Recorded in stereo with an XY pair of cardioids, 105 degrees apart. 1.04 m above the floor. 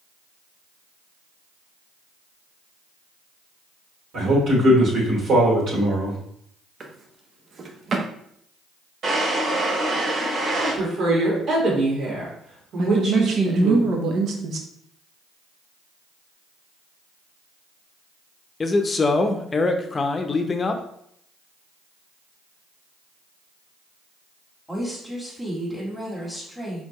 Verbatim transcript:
I hope to goodness we can follow it tomorrow. I prefer your ebony hair, from which you seem innumerable instances. Is it so? Eric cried, leaping up. Oysters feed in rather a strange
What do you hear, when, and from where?
4.1 s a man speaking: 70° right, 2.5 m
6.8 s a drawer: 45° right, 0.7 m
9.0 s a drawer: 60° right, 2.5 m
10.6 s a woman speaking: 65° right, 2.5 m
12.8 s a woman speaking: 60° right, 1.0 m
18.6 s a man speaking: 30° left, 0.7 m
24.7 s a woman speaking: 5° right, 1.9 m